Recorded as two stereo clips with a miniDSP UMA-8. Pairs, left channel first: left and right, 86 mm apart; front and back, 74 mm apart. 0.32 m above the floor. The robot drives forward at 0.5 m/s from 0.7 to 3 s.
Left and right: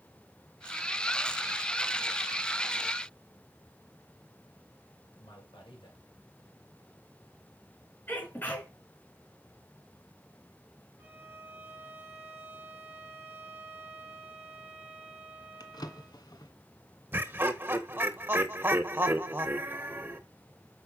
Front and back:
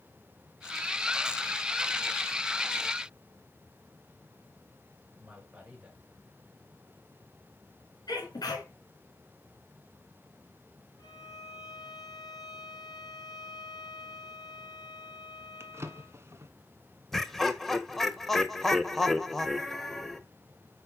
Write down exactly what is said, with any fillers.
Malparida.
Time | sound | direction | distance
5.2 | a man speaking | 110° left | 5 m
8.1 | a sneeze | 25° left | 5 m
11.0 | a violin | 25° right | 3 m
15.6 | a drawer | 130° left | 1.3 m
17.1 | laughter | 80° right | 1.3 m